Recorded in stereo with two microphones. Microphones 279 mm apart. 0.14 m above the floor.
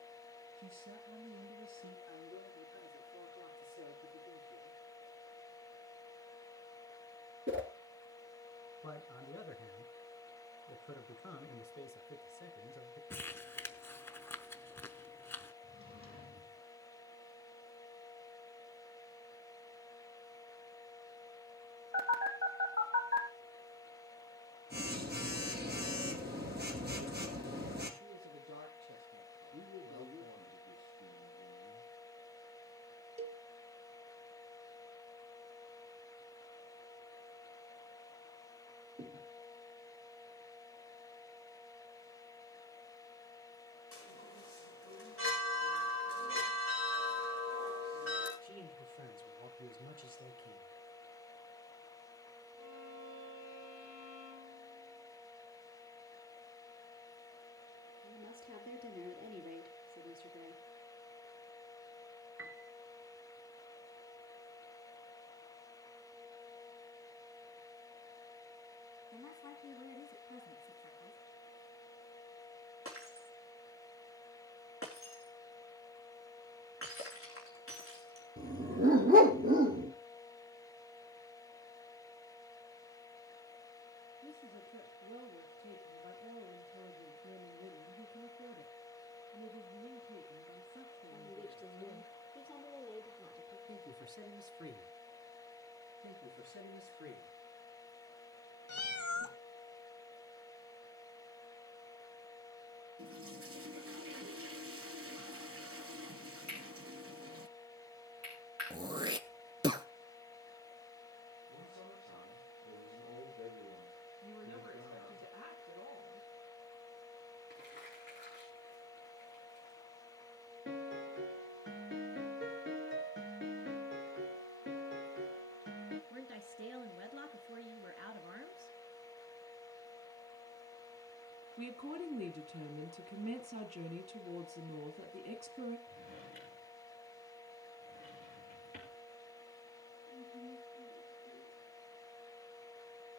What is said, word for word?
He sat on the end of his seat and waited for the pennies at four o'clock to say, could you finish it? But on the other hand, it could have become, in the space of fifty seconds, of the friends will all do as much as they can. They must have their dinner at any rate, said Mister Gray. Then that's likely where it is at present, said Freckles. This is a trip well worth taking by all intelligent men and women who can afford it, and it is being taken by such men. When he reached his room, he told me the name of Montague. Thank you for setting us free. Thank you for setting us free. You were never expected to act at all. Weren't I stale in wedlock before you were out of arms? We accordingly determined to commence our journey towards the north at the expiration.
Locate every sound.
0.6 s a man speaking: 45° right (ahead or behind), 5 m
2.1 s a man speaking: 80° right, 9.5 m
7.5 s a whoosh: 45° right (ahead or behind), 1.1 m
8.8 s a man speaking: 10° left (ahead or behind), 1.0 m
13.1 s crumpling: 10° left (ahead or behind), 0.6 m
15.6 s a drawer: 20° right (ahead or behind), 3 m
21.9 s a phone buzzing: 35° right (ahead or behind), 1.9 m
28.0 s a man speaking: 65° right (ahead or behind), 4 m
29.5 s a man speaking: 40° right (ahead or behind), 2.5 m
33.2 s a cowbell: 25° right (ahead or behind), 0.6 m
39.0 s a thud: 35° right (ahead or behind), 4 m
43.9 s a chime: 55° right (ahead or behind), 7 m
48.4 s a man speaking: 30° right (ahead or behind), 4 m
52.6 s a violin: 70° right (ahead or behind), 8 m
58.0 s a woman speaking: 30° right (ahead or behind), 3.5 m
62.4 s a piano: 50° right (ahead or behind), 0.7 m
69.1 s a woman speaking: 65° right (ahead or behind), 7 m
72.8 s breaking glass: 50° right (ahead or behind), 3.5 m
78.4 s a dog barking: 30° right (ahead or behind), 2 m
84.2 s a woman speaking: 35° right (ahead or behind), 2 m
91.1 s a woman speaking: centre (ahead or behind), 5 m
93.7 s a man speaking: 15° right (ahead or behind), 1.3 m
96.0 s a man speaking: 55° right (ahead or behind), 6 m
98.7 s a cat meowing: 60° left (ahead or behind), 0.6 m
103.0 s a toilet flushing: 55° right (ahead or behind), 0.7 m
106.5 s cutlery clinking: 70° right (ahead or behind), 6.5 m
108.7 s throat clearing: 15° right (ahead or behind), 0.5 m
111.5 s a man speaking: 70° right (ahead or behind), 8.5 m
114.2 s a woman speaking: 80° right, 8 m
117.5 s crumpling: 40° right (ahead or behind), 4.5 m
120.7 s a piano: 40° right (ahead or behind), 0.8 m
126.1 s a woman speaking: 50° right (ahead or behind), 1.7 m
131.6 s a woman speaking: 25° right (ahead or behind), 1.1 m
135.9 s a drawer: 30° right (ahead or behind), 5 m
140.1 s a woman speaking: 75° right (ahead or behind), 7 m